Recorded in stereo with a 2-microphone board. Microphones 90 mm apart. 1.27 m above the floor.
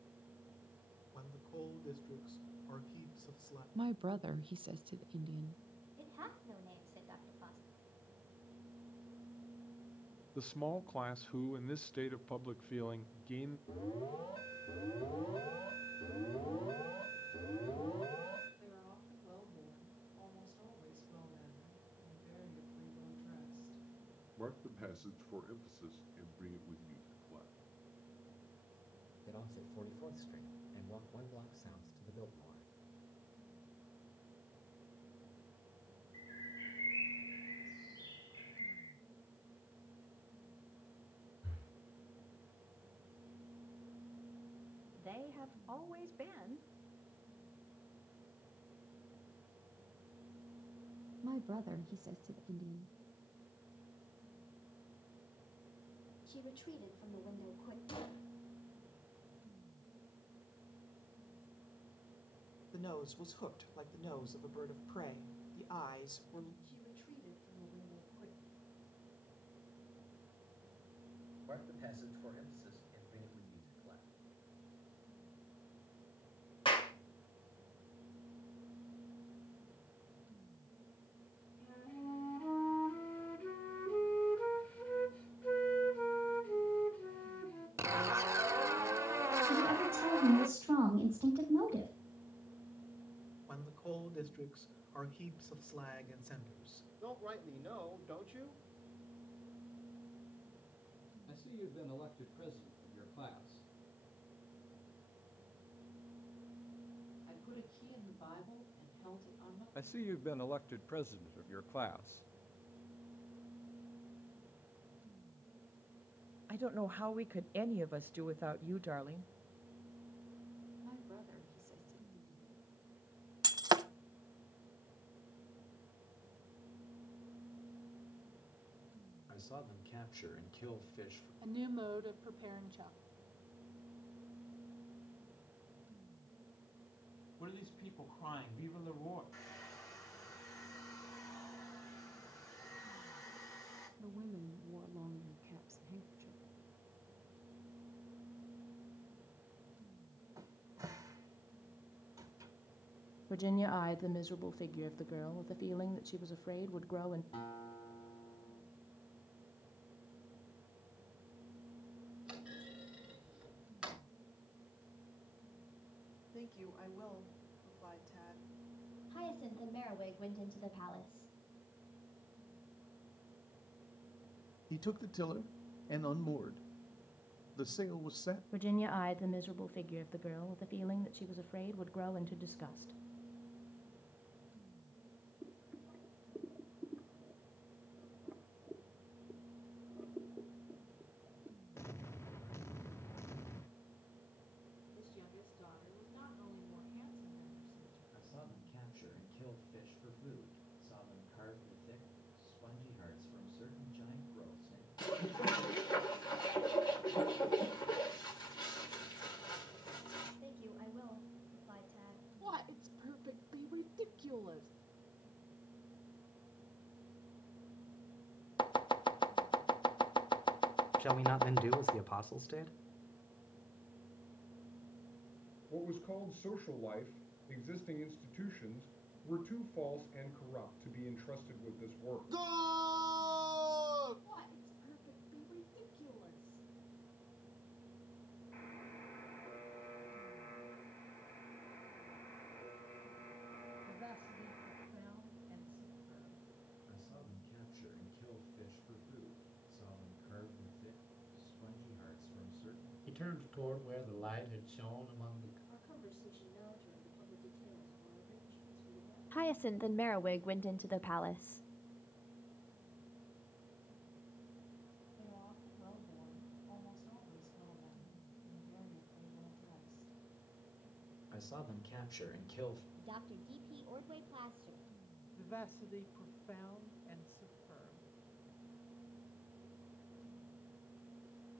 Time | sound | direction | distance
1.1 | a man speaking | 60° left (ahead or behind) | 1.8 m
3.8 | a woman speaking | 75° right (ahead or behind) | 0.6 m
6.0 | a woman speaking | 30° right (ahead or behind) | 3.5 m
10.3 | a man speaking | 10° left (ahead or behind) | 0.6 m
13.7 | an alarm | 80° left | 4 m
18.6 | a woman speaking | 20° left (ahead or behind) | 8 m
24.4 | a man speaking | 5° right (ahead or behind) | 0.9 m
29.3 | a man speaking | 40° left (ahead or behind) | 2 m
36.1 | a bird | 45° left (ahead or behind) | 5 m
41.4 | breathing | 90° left | 9.5 m
45.0 | a woman speaking | 20° right (ahead or behind) | 1.0 m
51.2 | a woman speaking | 45° right (ahead or behind) | 0.6 m
56.3 | a woman speaking | 65° left (ahead or behind) | 3.5 m
57.9 | a gunshot | 70° left (ahead or behind) | 1.3 m
62.7 | a man speaking | 60° left (ahead or behind) | 1.6 m
66.6 | a woman speaking | 20° left (ahead or behind) | 9 m
71.5 | a man speaking | 35° right (ahead or behind) | 5.5 m
76.7 | a clap | 75° left (ahead or behind) | 2.5 m
81.6 | a flute | 15° left (ahead or behind) | 2 m
87.8 | a zipper | 30° right (ahead or behind) | 1.2 m
89.5 | a woman speaking | 30° right (ahead or behind) | 4.5 m
93.5 | a man speaking | 15° left (ahead or behind) | 1.9 m
97.0 | a man speaking | 15° right (ahead or behind) | 2.5 m
101.3 | a man speaking | 90° left | 7.5 m
107.3 | a woman speaking | 65° left (ahead or behind) | 7 m
109.8 | a man speaking | 25° left (ahead or behind) | 0.6 m
116.5 | a woman speaking | 25° right (ahead or behind) | 0.6 m
120.8 | a woman speaking | 35° right (ahead or behind) | 2.5 m
123.4 | breaking glass | 50° right (ahead or behind) | 0.6 m
129.3 | a man speaking | 50° left (ahead or behind) | 2.5 m
131.4 | a woman speaking | 65° right (ahead or behind) | 1.2 m
137.4 | a woman speaking | 70° left (ahead or behind) | 4 m
139.3 | a hair dryer | 40° left (ahead or behind) | 5 m
144.0 | a woman speaking | 30° right (ahead or behind) | 0.8 m
150.4 | a cupboard door | 40° right (ahead or behind) | 1.2 m
153.3 | a woman speaking | 45° left (ahead or behind) | 0.7 m
157.3 | a guitar | 85° left | 4.5 m
162.3 | a clunk | 10° right (ahead or behind) | 6.5 m
166.3 | a woman speaking | 30° left (ahead or behind) | 2.5 m
169.1 | a woman speaking | 75° left (ahead or behind) | 5.5 m
174.7 | a man speaking | 50° left (ahead or behind) | 1.0 m
178.5 | a woman speaking | 20° left (ahead or behind) | 0.8 m
185.4 | boiling | centre (ahead or behind) | 1.0 m
191.8 | an explosion | 30° left (ahead or behind) | 0.5 m
194.9 | a woman speaking | 80° left | 9.5 m
198.1 | a man speaking | 60° left (ahead or behind) | 3 m
205.0 | dishes clattering | 60° left (ahead or behind) | 3 m
210.4 | a woman speaking | 25° right (ahead or behind) | 5 m
212.4 | a woman speaking | 55° right (ahead or behind) | 1.0 m
218.6 | chopping | 65° left (ahead or behind) | 0.7 m
221.0 | a man speaking | 15° left (ahead or behind) | 1.4 m
225.7 | a man speaking | 20° left (ahead or behind) | 4 m
232.3 | a shout | 50° right (ahead or behind) | 1.4 m
234.2 | a woman speaking | 70° left (ahead or behind) | 2.5 m
238.5 | a buzzer | 20° left (ahead or behind) | 8.5 m
243.9 | a man speaking | 20° right (ahead or behind) | 4.5 m
246.9 | a man speaking | 35° left (ahead or behind) | 7.5 m
253.1 | a man speaking | 10° left (ahead or behind) | 3.5 m
255.7 | a woman speaking | 25° left (ahead or behind) | 9 m
259.3 | a woman speaking | 20° left (ahead or behind) | 0.6 m
265.2 | a woman speaking | 60° left (ahead or behind) | 6 m
271.3 | a man speaking | 50° left (ahead or behind) | 3.5 m
273.0 | a woman speaking | 85° right | 0.7 m
275.4 | a man speaking | 25° left (ahead or behind) | 1.5 m